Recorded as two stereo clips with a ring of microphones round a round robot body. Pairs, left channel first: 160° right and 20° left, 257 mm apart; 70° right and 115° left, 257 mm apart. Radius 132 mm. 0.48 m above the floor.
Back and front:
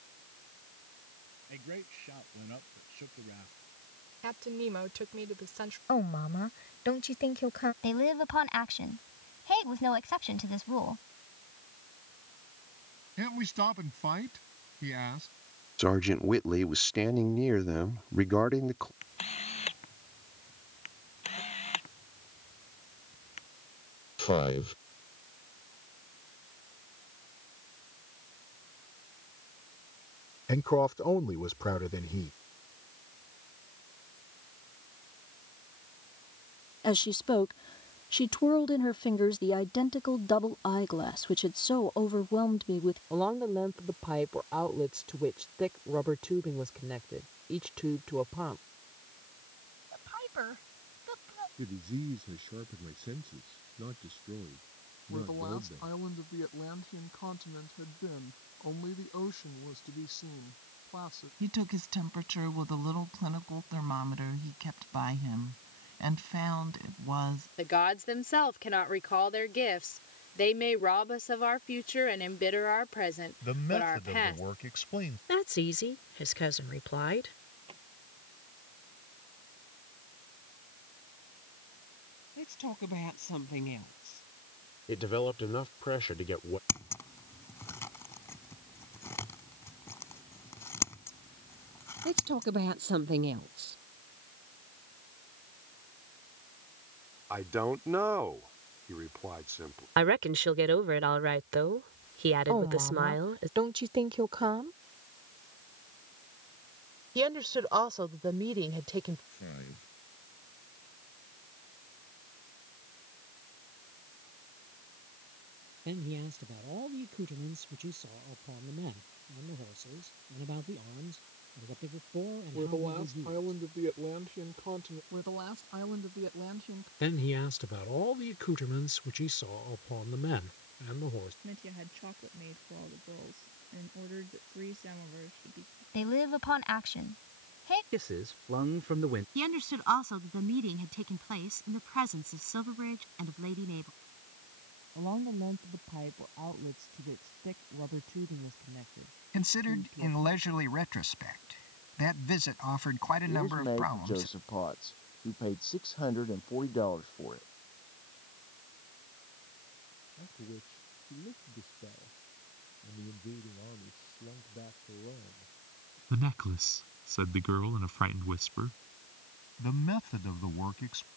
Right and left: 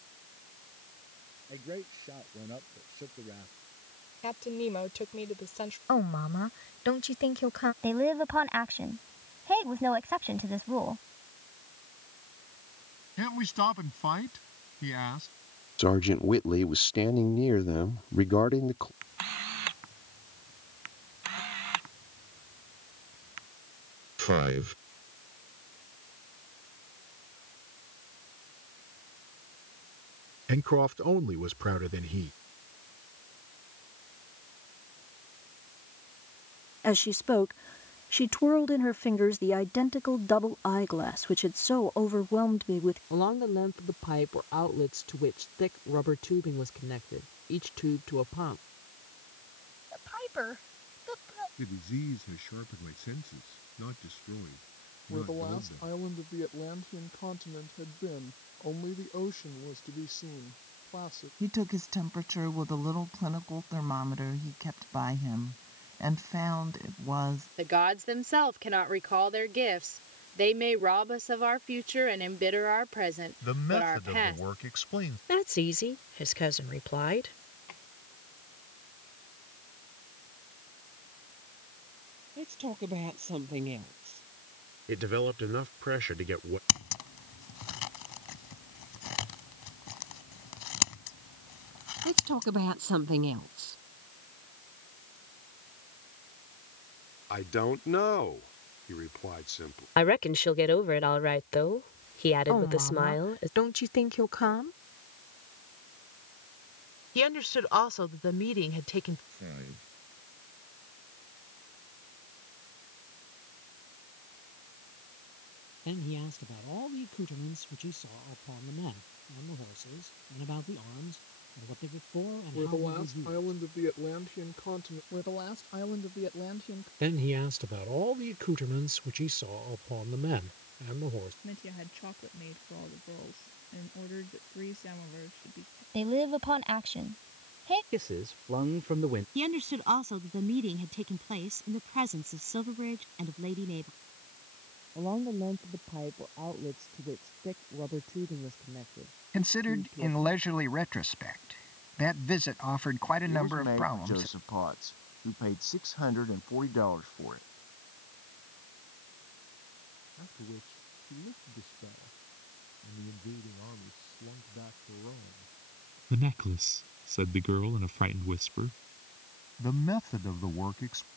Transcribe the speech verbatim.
A great shout went up that shook the raft. Captain Nemo took me to the central... Oh, Mama, don't you think he'll come? They live upon action. Haig was no exception to this rule. Can't we stop and fight? He asked. Sergeant Whitley was standing near them, regarding the... Five. Pencroft only was prouder than he. As she spoke, she twirled in her fingers the identical double eyeglass which had so overwhelmed me with... Along the length of the pipe were outlets to which thick rubber tubing was connected, each tube to a pump. The Piper! The disease has sharpened my senses, not destroyed. Where the last island of the Atlantean continent had been, only the ocean was to be seen, placid. He took his temperature with a little clinical thermometer he kept by him, and found it was... The gods themselves cannot recall their gifts. They may rob us of our future and embitter our present, the method but our past... of the work explains. That's easy, his cousin replied. Let's talk about something else. It developed enough pressure to get what... Let's talk about something else. I don't know, he replied simply. I reckon she'll get over it all right, though, he added oh, with a Mama, smile. Don't you think he'll come? He understood also that the meeting had taken... Five. Then he asked about all the accoutrements which he saw upon the men, and the horses, and about the arms, and what they were for, and where how the last island of the Atlantean continent. Where the last island of the Atlantean. Then he asked about all the accoutrements which he saw upon the men, and the horse. Mitya had chocolate made for all the girls, and ordered that three samovars should be kept. They live upon action. Haig... Kisses flung from the wind. He understood also that the meeting had taken place in the presence of Silverbridge and of Lady Mabel. Along the length of the pipe were outlets to which thick rubber tubing was connected. Considered in leisurely retrospect, that visit offered quite a it number was of problems. Joseph Potts, who paid six hundred and forty dollars for it. After which he lifted the spell, and the invading army slunk back to Rome. The necklace, said the girl in a frightened whisper. The method of the work explained.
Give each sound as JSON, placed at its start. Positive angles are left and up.
{"t": 1.5, "sound": "a man speaking", "azimuth_deg": 35}
{"t": 4.2, "sound": "a woman speaking", "azimuth_deg": -5}
{"t": 5.9, "sound": "a woman speaking", "azimuth_deg": -105}
{"t": 7.8, "sound": "a woman speaking", "azimuth_deg": -165}
{"t": 13.2, "sound": "a man speaking", "azimuth_deg": -30}
{"t": 15.8, "sound": "a man speaking", "azimuth_deg": -70}
{"t": 19.0, "sound": "a camera shutter", "azimuth_deg": 135}
{"t": 24.2, "sound": "a man speaking", "azimuth_deg": 135}
{"t": 30.5, "sound": "a man speaking", "azimuth_deg": 130}
{"t": 36.8, "sound": "a woman speaking", "azimuth_deg": -130}
{"t": 43.1, "sound": "a woman speaking", "azimuth_deg": -65}
{"t": 49.9, "sound": "a woman speaking", "azimuth_deg": 25}
{"t": 51.6, "sound": "a man speaking", "azimuth_deg": -50}
{"t": 55.1, "sound": "a woman speaking", "azimuth_deg": -130}
{"t": 61.4, "sound": "a woman speaking", "azimuth_deg": 35}
{"t": 67.6, "sound": "a woman speaking", "azimuth_deg": 160}
{"t": 73.4, "sound": "a man speaking", "azimuth_deg": -100}
{"t": 75.3, "sound": "a woman speaking", "azimuth_deg": -120}
{"t": 77.7, "sound": "a drawer", "azimuth_deg": -50}
{"t": 82.4, "sound": "a man speaking", "azimuth_deg": 180}
{"t": 84.9, "sound": "a man speaking", "azimuth_deg": 140}
{"t": 86.7, "sound": "scissors", "azimuth_deg": -75}
{"t": 92.0, "sound": "a man speaking", "azimuth_deg": 75}
{"t": 97.3, "sound": "a man speaking", "azimuth_deg": -55}
{"t": 100.0, "sound": "a woman speaking", "azimuth_deg": -15}
{"t": 102.5, "sound": "a woman speaking", "azimuth_deg": -45}
{"t": 107.2, "sound": "a woman speaking", "azimuth_deg": -50}
{"t": 109.3, "sound": "a man speaking", "azimuth_deg": 160}
{"t": 115.8, "sound": "a man speaking", "azimuth_deg": -30}
{"t": 122.5, "sound": "a woman speaking", "azimuth_deg": -30}
{"t": 125.1, "sound": "a woman speaking", "azimuth_deg": -15}
{"t": 127.0, "sound": "a man speaking", "azimuth_deg": 165}
{"t": 131.4, "sound": "a woman speaking", "azimuth_deg": -25}
{"t": 135.9, "sound": "a woman speaking", "azimuth_deg": 180}
{"t": 137.9, "sound": "a man speaking", "azimuth_deg": 55}
{"t": 139.3, "sound": "a woman speaking", "azimuth_deg": 45}
{"t": 144.9, "sound": "a woman speaking", "azimuth_deg": 35}
{"t": 149.3, "sound": "a man speaking", "azimuth_deg": -150}
{"t": 153.3, "sound": "a man speaking", "azimuth_deg": -85}
{"t": 160.2, "sound": "a man speaking", "azimuth_deg": -100}
{"t": 166.1, "sound": "a man speaking", "azimuth_deg": 50}
{"t": 169.6, "sound": "a man speaking", "azimuth_deg": -145}